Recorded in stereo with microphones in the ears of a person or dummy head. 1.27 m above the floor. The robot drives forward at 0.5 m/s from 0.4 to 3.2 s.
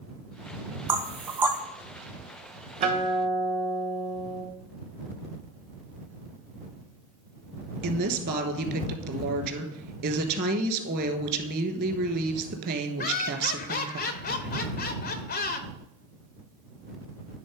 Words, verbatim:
In this bottle he picked up the larger, is a Chinese oil which immediately relieves the pain which capsicum causes.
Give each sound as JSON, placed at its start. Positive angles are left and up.
{"t": 0.9, "sound": "knocking", "side_deg": -15, "distance_m": 0.6}
{"t": 2.8, "sound": "a guitar", "side_deg": -40, "distance_m": 1.9}
{"t": 7.8, "sound": "a woman speaking", "side_deg": -60, "distance_m": 1.2}
{"t": 13.0, "sound": "laughter", "side_deg": 45, "distance_m": 0.7}